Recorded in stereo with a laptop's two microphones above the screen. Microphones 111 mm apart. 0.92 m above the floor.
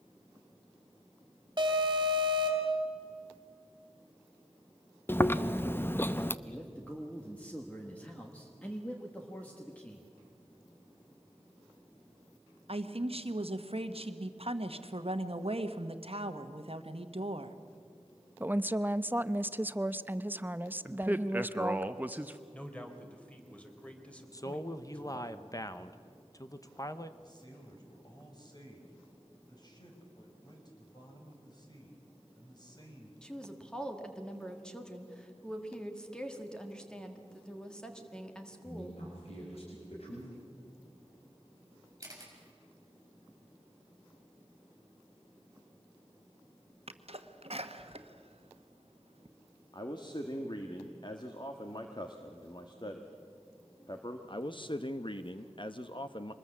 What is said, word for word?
He left the gold and silver in his house, and he went with the horse to the king. I think she was afraid she'd be punished for running away from the tower without any door. But when Sir Lancelot missed his horse and his harness, and then Pitt, he was after all, was his... No doubt the defeat was a great disappointment. So will he lie bound till the twilight. Sailors were all saved. The ship went right to the bottom of the sea, and the same... She was appalled at the number of children who appeared scarcely to understand that there was such a thing as school. Not fear to speak the truth. I was sitting reading, as is often my custom, in my study. Pepper, I was sitting reading, as is often my...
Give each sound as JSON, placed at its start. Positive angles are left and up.
{"t": 1.6, "sound": "an alarm", "side_deg": -40, "distance_m": 3.0}
{"t": 5.1, "sound": "chewing", "side_deg": 20, "distance_m": 0.7}
{"t": 6.5, "sound": "a man speaking", "side_deg": 15, "distance_m": 1.3}
{"t": 12.7, "sound": "a man speaking", "side_deg": -60, "distance_m": 1.3}
{"t": 18.4, "sound": "a woman speaking", "side_deg": -20, "distance_m": 0.7}
{"t": 20.9, "sound": "a man speaking", "side_deg": -15, "distance_m": 0.7}
{"t": 22.5, "sound": "a man speaking", "side_deg": 10, "distance_m": 3.5}
{"t": 24.3, "sound": "a man speaking", "side_deg": 30, "distance_m": 0.8}
{"t": 27.2, "sound": "a man speaking", "side_deg": 35, "distance_m": 5.5}
{"t": 33.2, "sound": "a woman speaking", "side_deg": 10, "distance_m": 1.5}
{"t": 38.6, "sound": "a man speaking", "side_deg": 65, "distance_m": 4.5}
{"t": 42.0, "sound": "a camera shutter", "side_deg": -25, "distance_m": 4.5}
{"t": 46.9, "sound": "a sneeze", "side_deg": -65, "distance_m": 1.3}
{"t": 49.7, "sound": "a man speaking", "side_deg": 40, "distance_m": 1.5}
{"t": 54.3, "sound": "a man speaking", "side_deg": 45, "distance_m": 0.8}